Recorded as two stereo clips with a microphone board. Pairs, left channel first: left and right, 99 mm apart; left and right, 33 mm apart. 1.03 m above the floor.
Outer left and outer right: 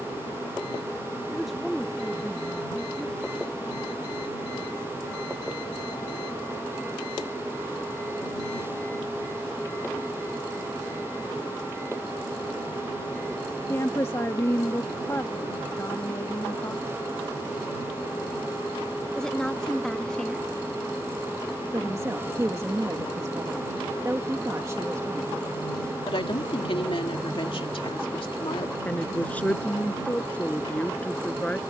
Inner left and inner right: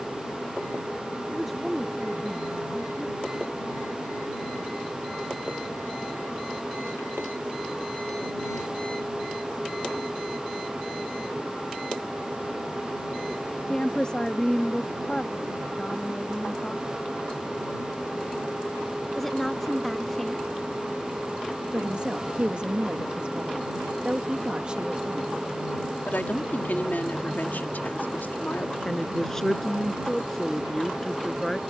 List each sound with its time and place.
1.3 s a man speaking: centre (ahead or behind)
13.7 s a woman speaking: 30° left (ahead or behind)
19.1 s a woman speaking: 5° left (ahead or behind)
21.7 s a woman speaking: 35° right (ahead or behind)
26.1 s a woman speaking: 70° left (ahead or behind)
28.9 s a woman speaking: 15° left (ahead or behind)